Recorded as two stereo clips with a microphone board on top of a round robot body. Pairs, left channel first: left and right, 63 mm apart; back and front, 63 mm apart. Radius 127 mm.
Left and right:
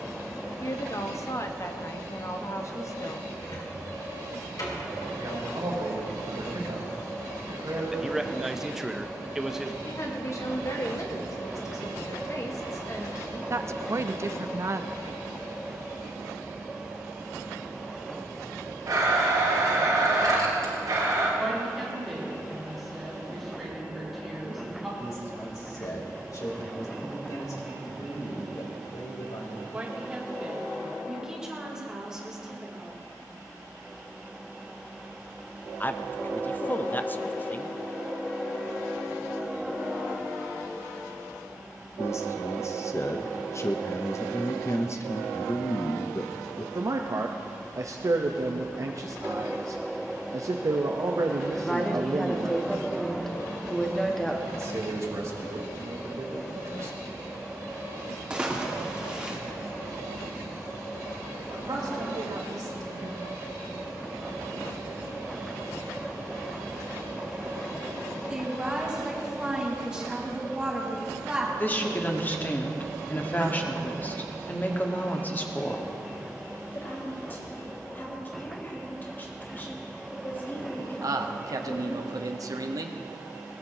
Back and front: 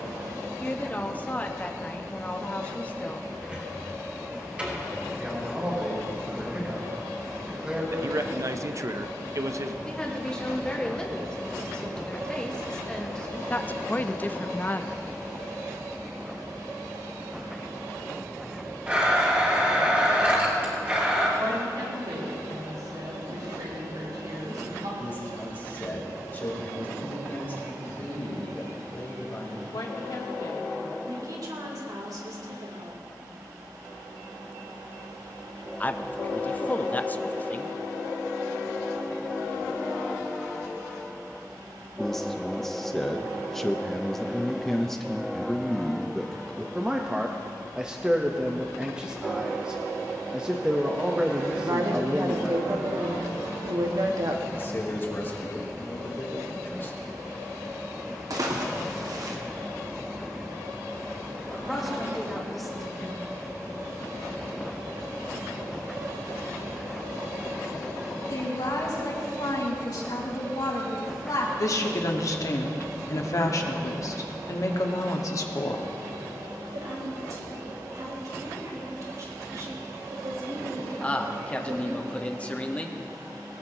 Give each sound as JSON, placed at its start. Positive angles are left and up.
{"t": 0.6, "sound": "a woman speaking", "azimuth_deg": 120, "distance_m": 1.5}
{"t": 3.4, "sound": "a cupboard door", "azimuth_deg": 70, "distance_m": 4.0}
{"t": 5.2, "sound": "a man speaking", "azimuth_deg": -70, "distance_m": 6.0}
{"t": 7.9, "sound": "a man speaking", "azimuth_deg": -10, "distance_m": 1.1}
{"t": 9.8, "sound": "a woman speaking", "azimuth_deg": 105, "distance_m": 1.7}
{"t": 13.5, "sound": "a woman speaking", "azimuth_deg": -125, "distance_m": 0.7}
{"t": 18.9, "sound": "a blender", "azimuth_deg": -65, "distance_m": 5.5}
{"t": 21.4, "sound": "a woman speaking", "azimuth_deg": 0, "distance_m": 7.0}
{"t": 25.0, "sound": "a man speaking", "azimuth_deg": 120, "distance_m": 4.0}
{"t": 29.7, "sound": "a woman speaking", "azimuth_deg": -160, "distance_m": 2.0}
{"t": 31.1, "sound": "a woman speaking", "azimuth_deg": -10, "distance_m": 3.5}
{"t": 35.8, "sound": "a man speaking", "azimuth_deg": 135, "distance_m": 0.9}
{"t": 42.0, "sound": "a man speaking", "azimuth_deg": 100, "distance_m": 1.0}
{"t": 46.8, "sound": "a man speaking", "azimuth_deg": -75, "distance_m": 1.1}
{"t": 51.5, "sound": "a woman speaking", "azimuth_deg": 10, "distance_m": 1.7}
{"t": 54.5, "sound": "a man speaking", "azimuth_deg": -130, "distance_m": 3.0}
{"t": 58.3, "sound": "a splash", "azimuth_deg": -15, "distance_m": 2.0}
{"t": 61.5, "sound": "a woman speaking", "azimuth_deg": -90, "distance_m": 4.0}
{"t": 68.3, "sound": "a woman speaking", "azimuth_deg": -170, "distance_m": 5.0}
{"t": 71.6, "sound": "a woman speaking", "azimuth_deg": 150, "distance_m": 1.8}
{"t": 76.7, "sound": "a woman speaking", "azimuth_deg": 30, "distance_m": 4.5}
{"t": 81.0, "sound": "a man speaking", "azimuth_deg": -110, "distance_m": 1.5}